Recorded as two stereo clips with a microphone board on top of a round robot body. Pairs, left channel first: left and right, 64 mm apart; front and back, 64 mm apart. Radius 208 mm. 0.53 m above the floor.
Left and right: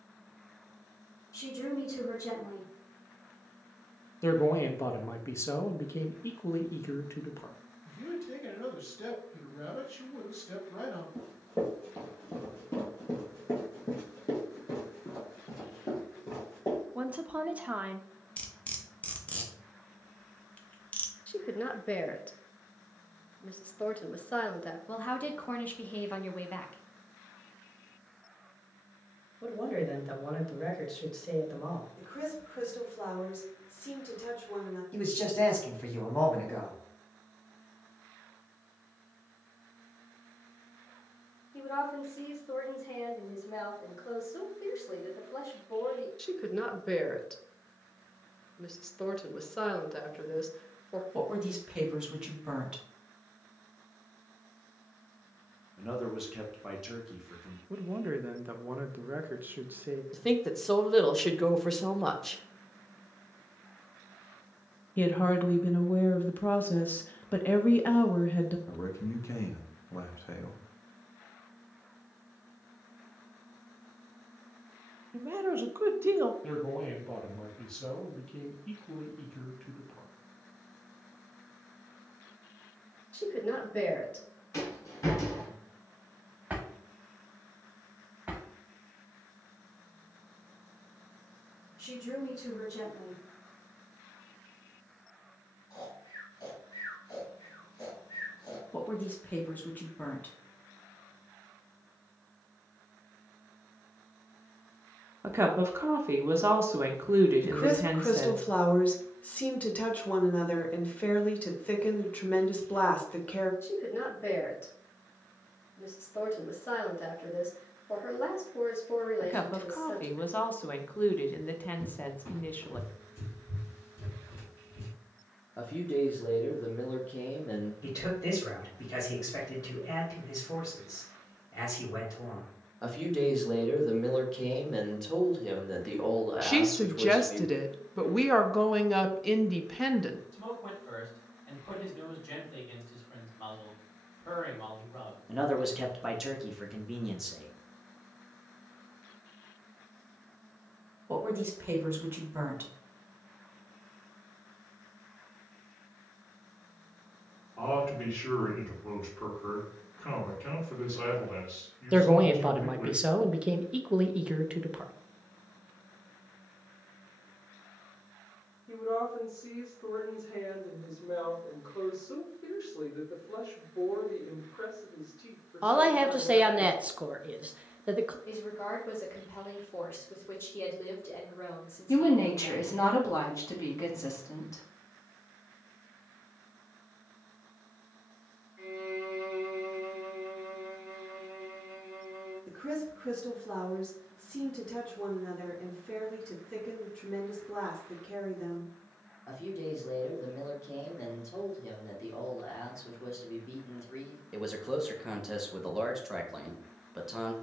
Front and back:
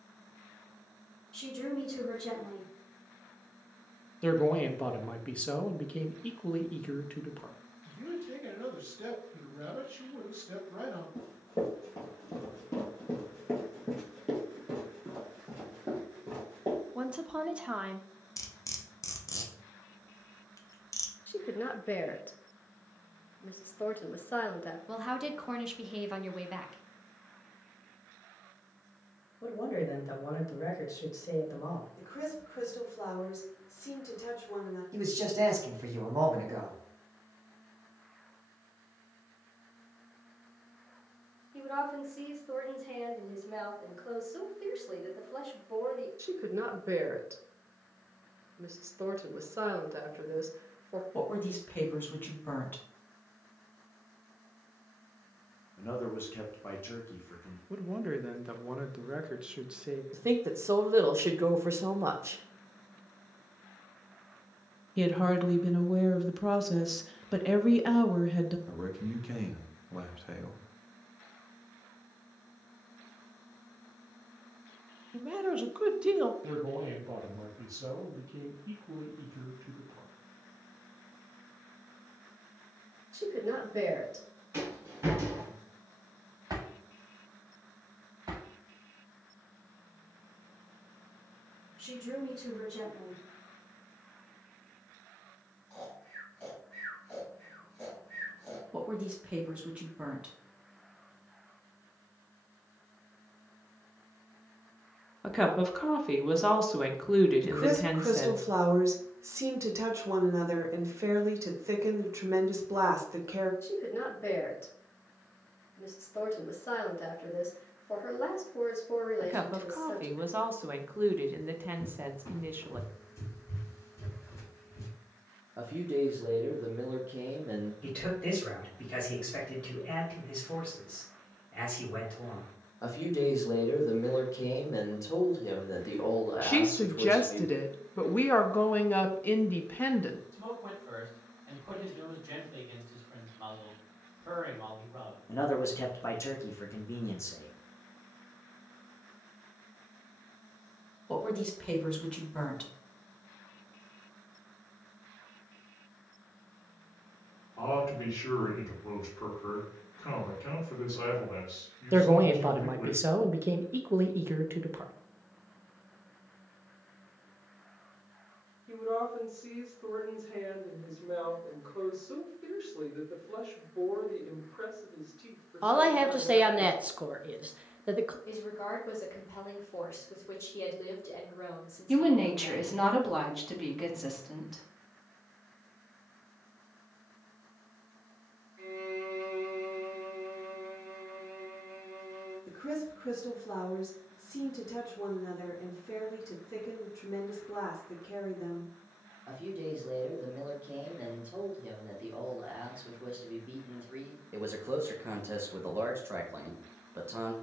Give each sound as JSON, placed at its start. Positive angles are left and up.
{"t": 1.3, "sound": "a woman speaking", "azimuth_deg": 80, "distance_m": 1.8}
{"t": 4.2, "sound": "a man speaking", "azimuth_deg": 65, "distance_m": 0.8}
{"t": 7.8, "sound": "a man speaking", "azimuth_deg": 130, "distance_m": 2.0}
{"t": 11.2, "sound": "running footsteps", "azimuth_deg": 15, "distance_m": 1.5}
{"t": 16.9, "sound": "a woman speaking", "azimuth_deg": -125, "distance_m": 0.6}
{"t": 18.4, "sound": "cutlery clinking", "azimuth_deg": 25, "distance_m": 0.7}
{"t": 21.3, "sound": "a woman speaking", "azimuth_deg": 40, "distance_m": 0.7}
{"t": 24.9, "sound": "a woman speaking", "azimuth_deg": 110, "distance_m": 0.8}
{"t": 29.4, "sound": "a man speaking", "azimuth_deg": 10, "distance_m": 1.4}
{"t": 32.0, "sound": "a woman speaking", "azimuth_deg": 40, "distance_m": 1.9}
{"t": 34.9, "sound": "a man speaking", "azimuth_deg": 150, "distance_m": 1.4}
{"t": 41.5, "sound": "a woman speaking", "azimuth_deg": 90, "distance_m": 1.7}
{"t": 46.2, "sound": "a woman speaking", "azimuth_deg": 175, "distance_m": 0.8}
{"t": 51.1, "sound": "a woman speaking", "azimuth_deg": -20, "distance_m": 1.4}
{"t": 55.8, "sound": "a man speaking", "azimuth_deg": -10, "distance_m": 1.0}
{"t": 57.7, "sound": "a man speaking", "azimuth_deg": -115, "distance_m": 0.7}
{"t": 60.1, "sound": "a woman speaking", "azimuth_deg": 175, "distance_m": 0.7}
{"t": 65.0, "sound": "a woman speaking", "azimuth_deg": 90, "distance_m": 0.7}
{"t": 68.7, "sound": "a man speaking", "azimuth_deg": 95, "distance_m": 0.8}
{"t": 75.1, "sound": "a man speaking", "azimuth_deg": -110, "distance_m": 0.7}
{"t": 76.4, "sound": "a man speaking", "azimuth_deg": 170, "distance_m": 1.0}
{"t": 83.1, "sound": "a woman speaking", "azimuth_deg": 150, "distance_m": 1.5}
{"t": 84.5, "sound": "a rattle", "azimuth_deg": 130, "distance_m": 1.1}
{"t": 86.5, "sound": "a drawer", "azimuth_deg": -155, "distance_m": 0.6}
{"t": 91.8, "sound": "a woman speaking", "azimuth_deg": 90, "distance_m": 1.8}
{"t": 95.7, "sound": "snoring", "azimuth_deg": 75, "distance_m": 1.4}
{"t": 98.7, "sound": "a woman speaking", "azimuth_deg": 125, "distance_m": 0.9}
{"t": 105.2, "sound": "a woman speaking", "azimuth_deg": -80, "distance_m": 0.7}
{"t": 107.4, "sound": "a woman speaking", "azimuth_deg": 155, "distance_m": 1.0}
{"t": 113.6, "sound": "a woman speaking", "azimuth_deg": 45, "distance_m": 1.5}
{"t": 119.2, "sound": "a woman speaking", "azimuth_deg": 140, "distance_m": 0.7}
{"t": 121.8, "sound": "a cupboard door", "azimuth_deg": 45, "distance_m": 1.9}
{"t": 125.6, "sound": "a man speaking", "azimuth_deg": 140, "distance_m": 0.8}
{"t": 127.8, "sound": "a man speaking", "azimuth_deg": 75, "distance_m": 2.0}
{"t": 132.8, "sound": "a man speaking", "azimuth_deg": 10, "distance_m": 1.1}
{"t": 136.4, "sound": "a woman speaking", "azimuth_deg": 5, "distance_m": 0.7}
{"t": 140.3, "sound": "a man speaking", "azimuth_deg": 130, "distance_m": 2.0}
{"t": 145.3, "sound": "a man speaking", "azimuth_deg": -5, "distance_m": 0.8}
{"t": 151.1, "sound": "a woman speaking", "azimuth_deg": -65, "distance_m": 1.3}
{"t": 157.6, "sound": "a man speaking", "azimuth_deg": 35, "distance_m": 1.6}
{"t": 161.9, "sound": "a man speaking", "azimuth_deg": -155, "distance_m": 0.7}
{"t": 168.7, "sound": "a woman speaking", "azimuth_deg": 90, "distance_m": 2.0}
{"t": 175.6, "sound": "a woman speaking", "azimuth_deg": -135, "distance_m": 0.7}
{"t": 178.3, "sound": "a woman speaking", "azimuth_deg": 45, "distance_m": 1.7}
{"t": 181.9, "sound": "a woman speaking", "azimuth_deg": 90, "distance_m": 1.3}
{"t": 188.6, "sound": "a violin", "azimuth_deg": -170, "distance_m": 0.5}
{"t": 192.5, "sound": "a woman speaking", "azimuth_deg": 15, "distance_m": 1.8}
{"t": 199.3, "sound": "a man speaking", "azimuth_deg": 120, "distance_m": 1.5}
{"t": 204.3, "sound": "a man speaking", "azimuth_deg": -170, "distance_m": 0.9}